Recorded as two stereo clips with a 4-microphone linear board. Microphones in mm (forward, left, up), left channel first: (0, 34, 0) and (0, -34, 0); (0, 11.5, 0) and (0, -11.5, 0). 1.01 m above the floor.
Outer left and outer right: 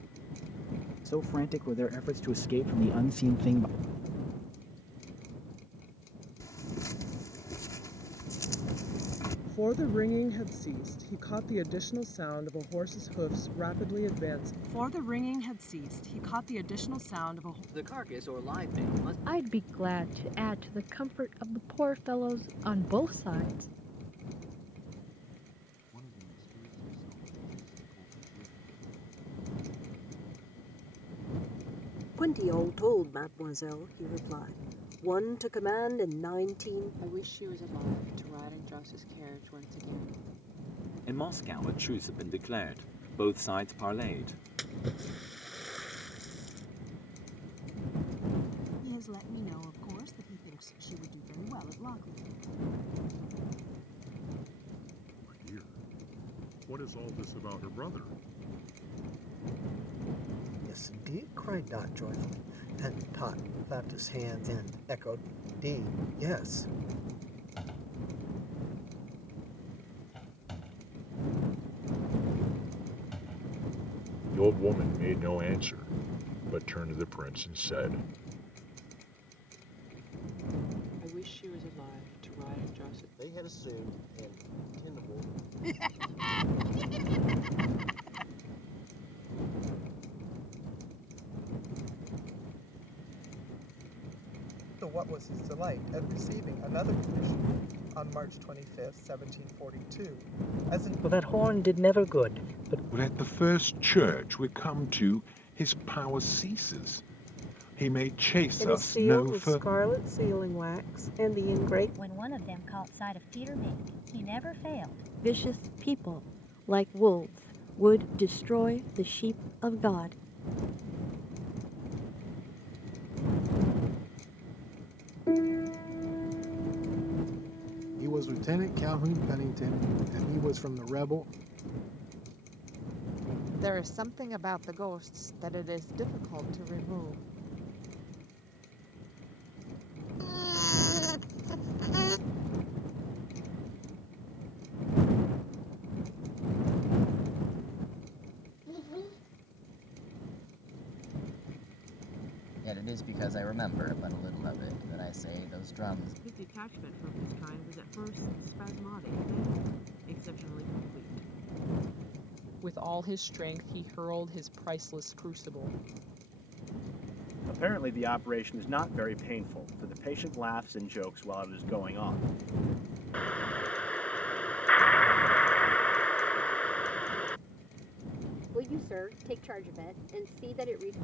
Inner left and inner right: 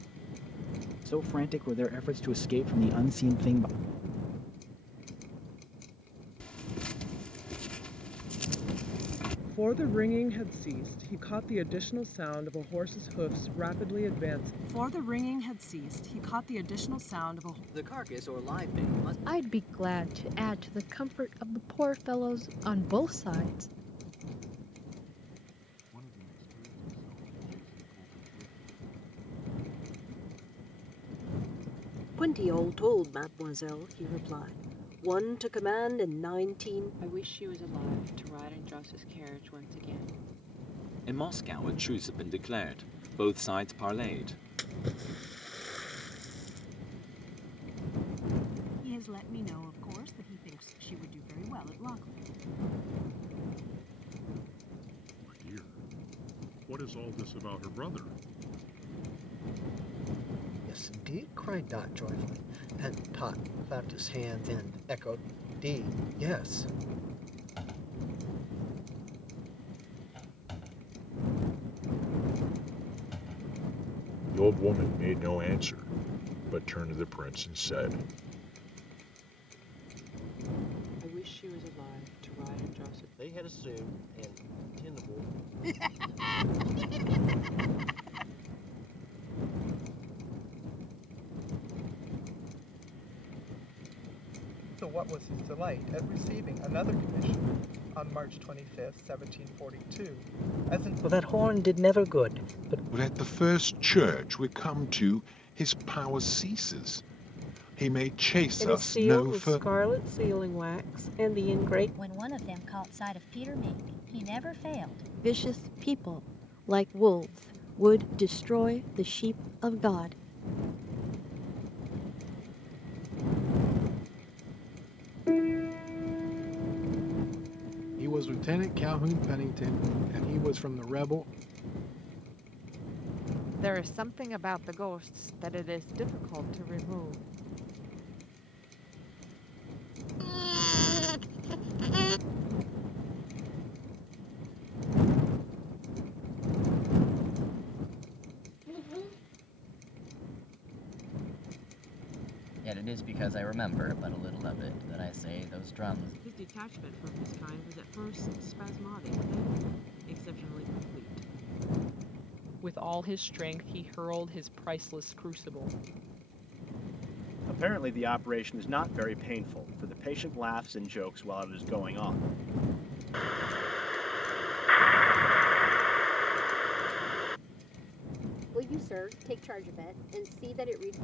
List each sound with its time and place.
1.1 s a man speaking: 60° left (ahead or behind); by 3.7 s 10° right (ahead or behind)
6.4 s tearing paper: 60° left (ahead or behind)
9.5 s a woman speaking: 65° left (ahead or behind)
14.6 s a woman speaking: 10° left (ahead or behind)
17.7 s a man speaking: 15° right (ahead or behind)
19.3 s a woman speaking: 25° right (ahead or behind)
25.9 s a man speaking: 80° left
32.2 s a woman speaking: 50° left (ahead or behind)
37.0 s a woman speaking: 75° right (ahead or behind)
41.1 s a man speaking: 40° left (ahead or behind)
44.6 s a splash: centre (ahead or behind)
48.8 s a woman speaking: 75° left (ahead or behind)
55.1 s a man speaking: 45° left (ahead or behind)
60.7 s a man speaking: 45° right (ahead or behind)
67.6 s a cupboard door: 5° left (ahead or behind)
74.3 s a man speaking: 20° right (ahead or behind)
81.0 s a woman speaking: 5° left (ahead or behind)
83.2 s a man speaking: 75° left (ahead or behind)
85.6 s laughter: 10° left (ahead or behind)
94.8 s a woman speaking: 60° right (ahead or behind)
101.0 s a man speaking: 25° left (ahead or behind)
102.9 s a man speaking: 30° left (ahead or behind)
108.6 s a woman speaking: 45° left (ahead or behind)
112.0 s a woman speaking: 30° left (ahead or behind)
115.2 s a woman speaking: 30° left (ahead or behind)
125.3 s a piano: 65° left (ahead or behind)
128.0 s a man speaking: 60° right (ahead or behind)
133.6 s a woman speaking: 70° right (ahead or behind)
140.2 s a baby crying: 50° left (ahead or behind)
148.7 s a child speaking: 85° left
152.6 s a man speaking: 65° left (ahead or behind)
156.2 s a woman speaking: 30° left (ahead or behind)
162.6 s a woman speaking: 70° right (ahead or behind)
167.5 s a man speaking: 40° left (ahead or behind)
173.1 s an explosion: 20° left (ahead or behind)
178.5 s a woman speaking: 20° right (ahead or behind)